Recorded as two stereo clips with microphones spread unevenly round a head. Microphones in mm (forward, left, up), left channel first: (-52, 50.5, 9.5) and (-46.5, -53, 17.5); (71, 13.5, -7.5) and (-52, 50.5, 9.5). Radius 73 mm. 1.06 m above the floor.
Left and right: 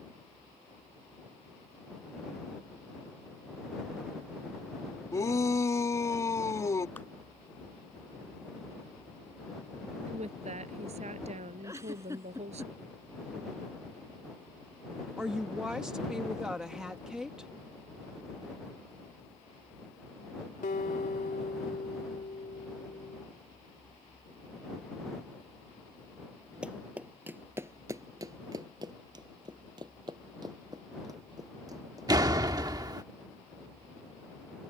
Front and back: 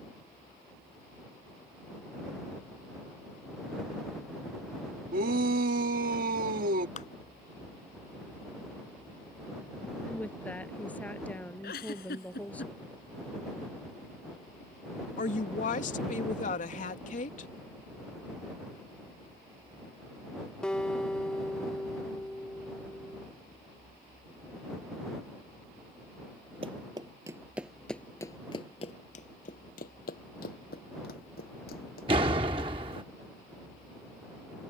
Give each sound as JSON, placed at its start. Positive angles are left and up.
{"t": 5.1, "sound": "a shout", "azimuth_deg": 155}
{"t": 7.0, "sound": "a clap", "azimuth_deg": 15}
{"t": 10.1, "sound": "a woman speaking", "azimuth_deg": -100}
{"t": 11.6, "sound": "a giggle", "azimuth_deg": -15}
{"t": 15.2, "sound": "a woman speaking", "azimuth_deg": 0}
{"t": 20.6, "sound": "a guitar", "azimuth_deg": 70}
{"t": 26.6, "sound": "running footsteps", "azimuth_deg": -160}
{"t": 32.1, "sound": "a door slam", "azimuth_deg": -140}